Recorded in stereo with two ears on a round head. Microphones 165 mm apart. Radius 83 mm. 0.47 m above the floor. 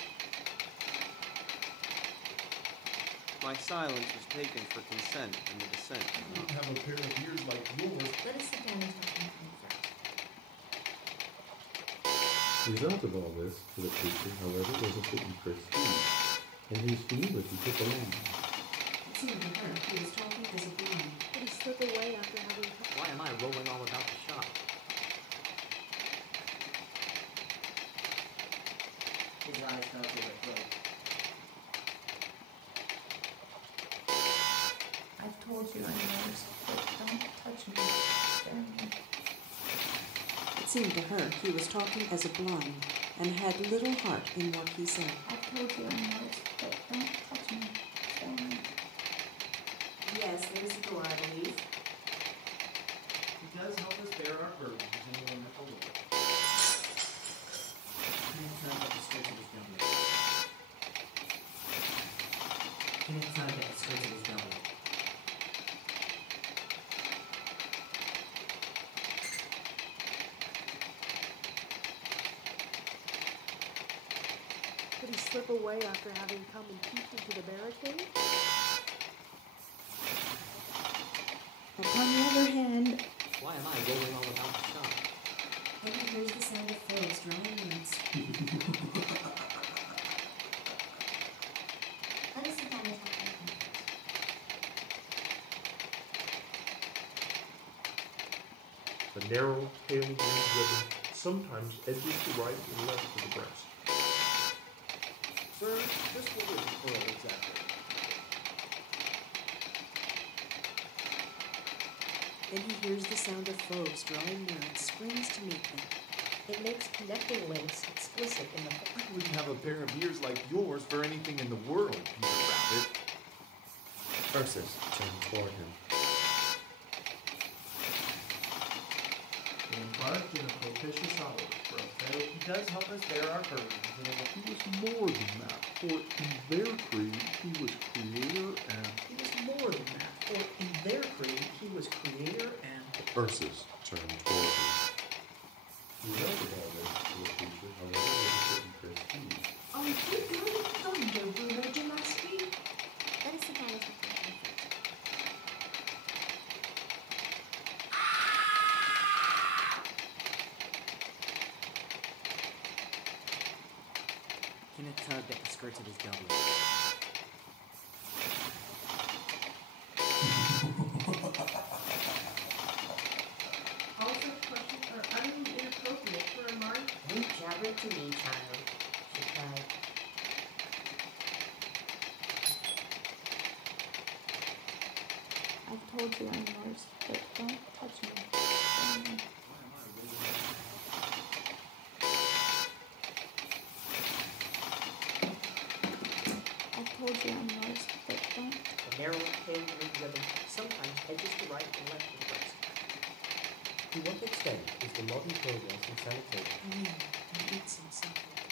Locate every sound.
3.4 s a man speaking: centre (ahead or behind), 0.7 m
6.1 s a man speaking: 50° left (ahead or behind), 2.0 m
8.2 s a woman speaking: 45° left (ahead or behind), 1.5 m
12.7 s a man speaking: 25° right (ahead or behind), 1.3 m
19.1 s a woman speaking: 55° right (ahead or behind), 4.5 m
21.4 s a woman speaking: 35° right (ahead or behind), 1.0 m
22.9 s a man speaking: 10° right (ahead or behind), 1.5 m
29.4 s a man speaking: 50° right (ahead or behind), 5.5 m
35.2 s a woman speaking: 60° right (ahead or behind), 2.5 m
40.6 s a woman speaking: 30° right (ahead or behind), 1.2 m
45.3 s a woman speaking: 25° right (ahead or behind), 3.5 m
50.0 s a woman speaking: 10° left (ahead or behind), 5.5 m
53.4 s a man speaking: 30° right (ahead or behind), 6.5 m
56.4 s keys jangling: 45° right (ahead or behind), 2 m
58.3 s a man speaking: 45° right (ahead or behind), 5.5 m
63.0 s a man speaking: 10° right (ahead or behind), 6 m
69.2 s a clink: 5° left (ahead or behind), 6 m
75.0 s a woman speaking: 20° right (ahead or behind), 0.7 m
81.8 s a woman speaking: 35° left (ahead or behind), 1.2 m
83.4 s a man speaking: 25° right (ahead or behind), 1.7 m
85.8 s a woman speaking: 65° right (ahead or behind), 3 m
88.1 s laughter: 75° right (ahead or behind), 4.5 m
92.3 s a woman speaking: 15° right (ahead or behind), 4 m
99.2 s a man speaking: 15° right (ahead or behind), 1.5 m
105.5 s a man speaking: 50° left (ahead or behind), 1.8 m
112.5 s a woman speaking: centre (ahead or behind), 1.0 m
116.5 s a man speaking: centre (ahead or behind), 1.8 m
119.0 s a man speaking: 5° left (ahead or behind), 1.3 m
124.3 s a man speaking: 50° right (ahead or behind), 1.7 m
129.7 s a man speaking: 5° right (ahead or behind), 5 m
132.3 s a man speaking: 10° left (ahead or behind), 2.5 m
134.3 s a man speaking: 10° right (ahead or behind), 0.8 m
139.1 s a man speaking: 45° right (ahead or behind), 2 m
143.2 s a man speaking: 25° right (ahead or behind), 1.3 m
146.0 s a man speaking: 15° right (ahead or behind), 7.5 m
149.7 s a woman speaking: 5° left (ahead or behind), 6.5 m
153.2 s a woman speaking: 40° right (ahead or behind), 1.1 m
157.9 s a scream: 60° right (ahead or behind), 4 m
164.7 s a man speaking: centre (ahead or behind), 0.8 m
170.2 s laughter: 35° left (ahead or behind), 3.5 m
174.0 s a woman speaking: 60° right (ahead or behind), 4 m
177.0 s a woman speaking: 10° right (ahead or behind), 2.5 m
182.4 s a doorbell: 50° right (ahead or behind), 3.5 m
185.7 s a woman speaking: 30° right (ahead or behind), 0.9 m
189.4 s a man speaking: 55° right (ahead or behind), 5.5 m
195.2 s running footsteps: 40° left (ahead or behind), 1.4 m; by 196.4 s 60° left (ahead or behind), 2 m
196.7 s a woman speaking: 30° left (ahead or behind), 1.1 m
198.9 s a man speaking: 15° right (ahead or behind), 1.8 m
203.9 s a man speaking: 25° left (ahead or behind), 1.7 m
206.6 s a woman speaking: 35° right (ahead or behind), 1.6 m